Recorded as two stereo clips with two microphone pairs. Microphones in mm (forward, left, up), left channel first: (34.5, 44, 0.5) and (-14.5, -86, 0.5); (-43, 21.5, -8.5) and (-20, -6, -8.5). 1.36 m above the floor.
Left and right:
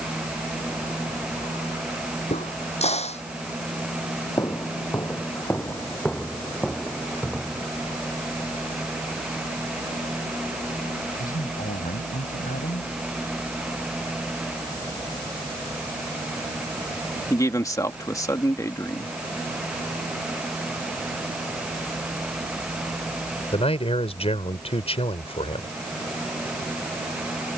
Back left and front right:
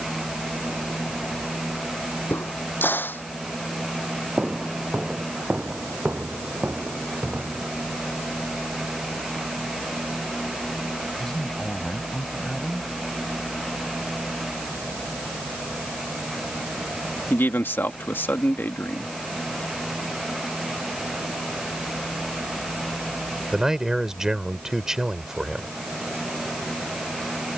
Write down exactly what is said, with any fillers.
Isn't all right Uncle Adam? He gave himself to a sudden daydream. The night air is generally too chilling for him.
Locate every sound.
2.3 s a crack: 110° left
4.4 s footsteps: 5° left; by 7.7 s 25° right
11.2 s a man speaking: 55° left
17.3 s a man speaking: 135° left
23.5 s a man speaking: 25° left